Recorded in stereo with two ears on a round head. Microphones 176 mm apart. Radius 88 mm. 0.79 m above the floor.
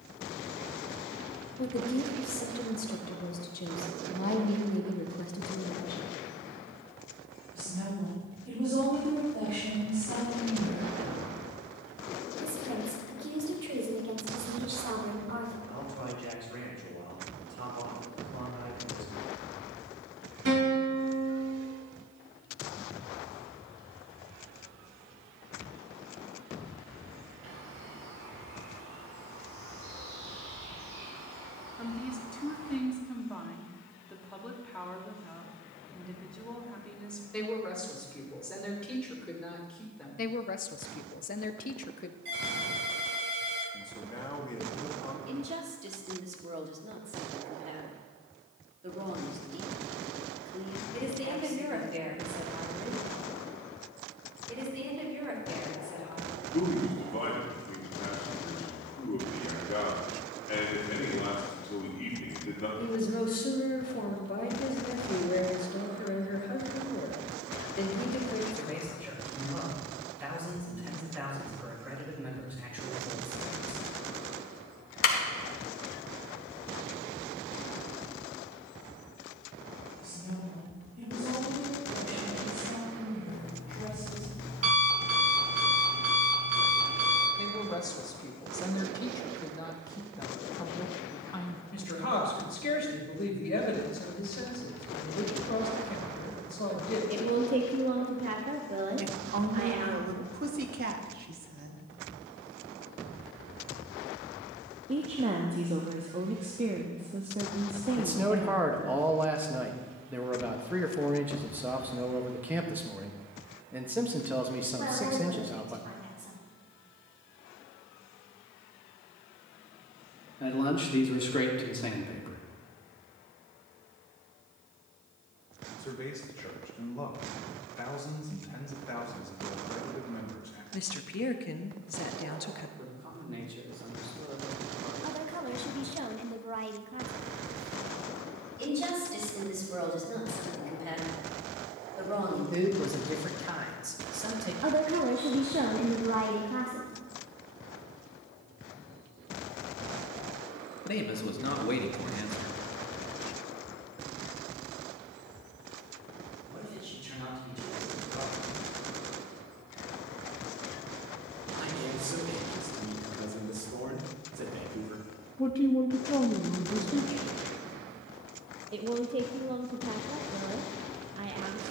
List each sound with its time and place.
1.6 s a woman speaking: 45° left (ahead or behind), 1.3 m
7.5 s a woman speaking: 75° right (ahead or behind), 5 m
11.0 s a cupboard door: 80° right, 3 m
12.4 s a woman speaking: 60° right (ahead or behind), 2.5 m
15.7 s a man speaking: 65° right (ahead or behind), 4 m
20.4 s a guitar: 65° right (ahead or behind), 3 m
27.4 s a bird: 75° right (ahead or behind), 4.5 m
31.8 s a woman speaking: 5° left (ahead or behind), 1.5 m
37.3 s a woman speaking: 5° left (ahead or behind), 2.5 m
40.2 s a woman speaking: 45° left (ahead or behind), 0.6 m
42.2 s a ringtone: 60° right (ahead or behind), 5.5 m
43.7 s a man speaking: 20° left (ahead or behind), 1.4 m
45.3 s a woman speaking: 35° right (ahead or behind), 1.6 m
50.9 s a woman speaking: 30° right (ahead or behind), 3.5 m
54.5 s a woman speaking: 15° right (ahead or behind), 4 m
56.4 s a man speaking: 45° left (ahead or behind), 2.5 m
62.8 s a woman speaking: 45° left (ahead or behind), 2 m
68.5 s a man speaking: 10° right (ahead or behind), 3.5 m
75.0 s a clap: 50° left (ahead or behind), 2.0 m
80.0 s a woman speaking: 45° right (ahead or behind), 5.5 m
83.3 s an alarm clock: 40° right (ahead or behind), 4 m
87.4 s a woman speaking: 20° left (ahead or behind), 1.0 m
91.7 s a woman speaking: 50° left (ahead or behind), 3 m
97.1 s a woman speaking: 40° right (ahead or behind), 1.1 m
99.0 s a woman speaking: 50° right (ahead or behind), 1.0 m
104.9 s a woman speaking: 30° right (ahead or behind), 0.8 m
108.0 s a man speaking: 10° right (ahead or behind), 1.0 m
114.8 s a woman speaking: 40° right (ahead or behind), 3.5 m
120.4 s a man speaking: 25° left (ahead or behind), 1.5 m
125.8 s a man speaking: 15° left (ahead or behind), 1.4 m
130.7 s a woman speaking: 50° left (ahead or behind), 0.7 m
132.8 s a man speaking: 25° right (ahead or behind), 2 m
135.0 s a woman speaking: 35° right (ahead or behind), 0.8 m
137.2 s a phone buzzing: 50° right (ahead or behind), 2.5 m
138.6 s a woman speaking: 15° right (ahead or behind), 4.5 m
142.5 s a man speaking: 20° right (ahead or behind), 1.2 m
144.6 s a woman speaking: 40° right (ahead or behind), 0.9 m
150.8 s a man speaking: 50° left (ahead or behind), 1.1 m
156.5 s a man speaking: 55° right (ahead or behind), 5.5 m
161.6 s a man speaking: 70° right (ahead or behind), 2.0 m
165.4 s a man speaking: 20° left (ahead or behind), 0.7 m
168.7 s a woman speaking: 25° right (ahead or behind), 0.5 m